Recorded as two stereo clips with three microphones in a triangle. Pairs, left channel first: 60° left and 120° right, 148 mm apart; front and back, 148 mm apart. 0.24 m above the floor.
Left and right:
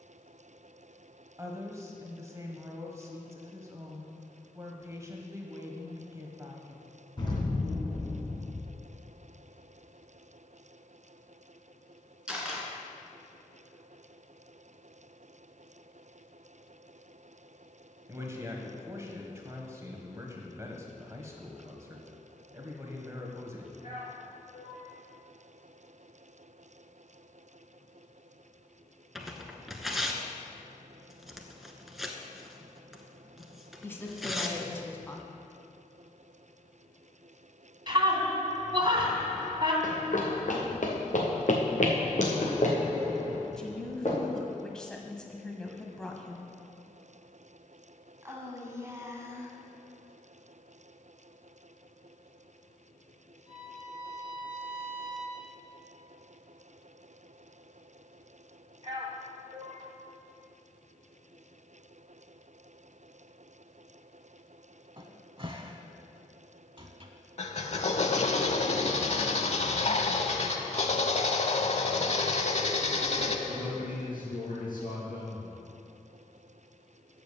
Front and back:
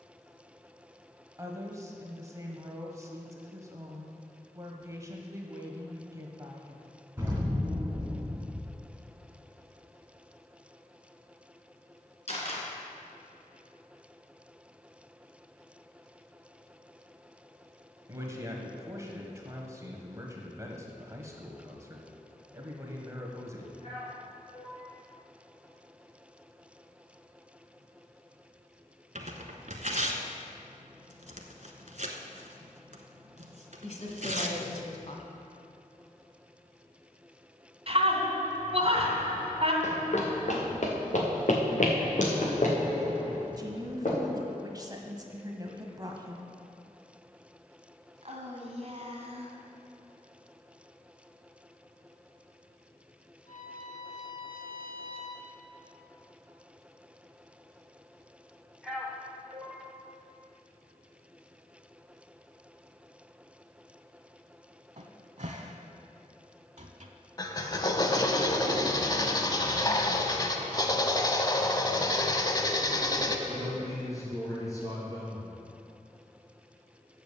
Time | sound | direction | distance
1.4 | a woman speaking | 155° right | 1.3 m
7.2 | an explosion | 110° left | 3 m
12.3 | a camera shutter | 35° right | 2.5 m
18.1 | a man speaking | 155° right | 1.4 m
23.8 | a man speaking | 35° left | 3 m
29.1 | tearing paper | 150° left | 0.9 m
33.8 | a woman speaking | 10° right | 1.6 m
37.9 | a scream | 160° right | 2.5 m
39.8 | running footsteps | 35° left | 1.8 m
43.6 | a woman speaking | 140° left | 1.3 m
48.2 | a woman speaking | 175° left | 1.7 m
53.5 | a violin | 5° left | 2.5 m
58.8 | a man speaking | 80° right | 1.4 m
65.0 | a cupboard door | 165° right | 0.7 m
67.4 | a drill | 55° left | 0.7 m
73.5 | a man speaking | 65° left | 4 m